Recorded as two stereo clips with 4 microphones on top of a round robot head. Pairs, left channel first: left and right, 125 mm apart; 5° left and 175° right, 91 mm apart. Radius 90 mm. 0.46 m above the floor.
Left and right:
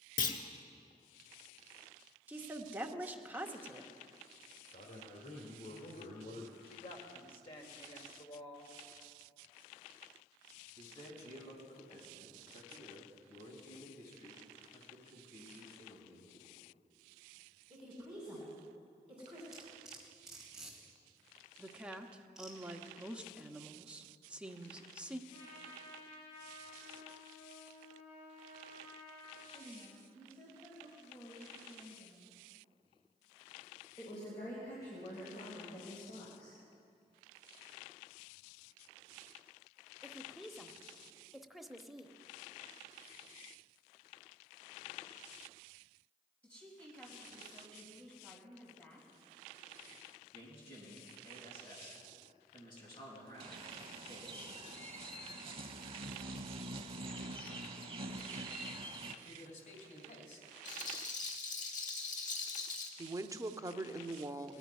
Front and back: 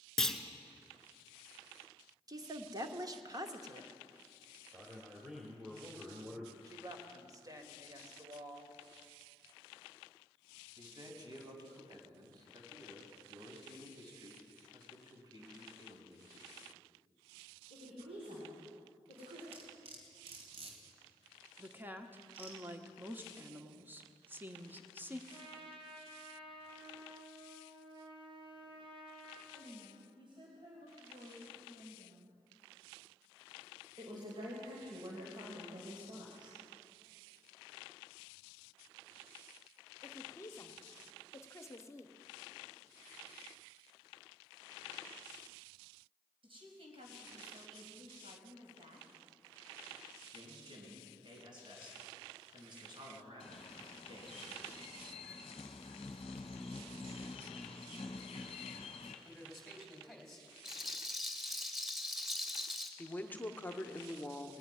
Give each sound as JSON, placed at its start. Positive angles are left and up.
{"t": 0.2, "sound": "a clunk", "azimuth_deg": 90, "distance_m": 1.2}
{"t": 2.3, "sound": "a woman speaking", "azimuth_deg": -160, "distance_m": 1.0}
{"t": 4.7, "sound": "a man speaking", "azimuth_deg": 100, "distance_m": 1.9}
{"t": 6.7, "sound": "a woman speaking", "azimuth_deg": 135, "distance_m": 1.8}
{"t": 10.8, "sound": "a man speaking", "azimuth_deg": 140, "distance_m": 3.0}
{"t": 17.7, "sound": "a woman speaking", "azimuth_deg": -175, "distance_m": 3.0}
{"t": 19.5, "sound": "cutlery clinking", "azimuth_deg": -175, "distance_m": 1.9}
{"t": 21.6, "sound": "a woman speaking", "azimuth_deg": -155, "distance_m": 0.9}
{"t": 25.3, "sound": "a trumpet", "azimuth_deg": 145, "distance_m": 3.0}
{"t": 29.5, "sound": "a woman speaking", "azimuth_deg": 155, "distance_m": 2.5}
{"t": 34.0, "sound": "a woman speaking", "azimuth_deg": 150, "distance_m": 2.5}
{"t": 40.0, "sound": "a woman speaking", "azimuth_deg": 0, "distance_m": 0.9}
{"t": 46.4, "sound": "a woman speaking", "azimuth_deg": 170, "distance_m": 3.5}
{"t": 50.3, "sound": "a man speaking", "azimuth_deg": 145, "distance_m": 4.0}
{"t": 53.4, "sound": "a bird", "azimuth_deg": -45, "distance_m": 0.8}
{"t": 59.2, "sound": "a man speaking", "azimuth_deg": 90, "distance_m": 3.5}
{"t": 60.6, "sound": "a rattle", "azimuth_deg": 95, "distance_m": 1.5}
{"t": 63.0, "sound": "a woman speaking", "azimuth_deg": -55, "distance_m": 0.8}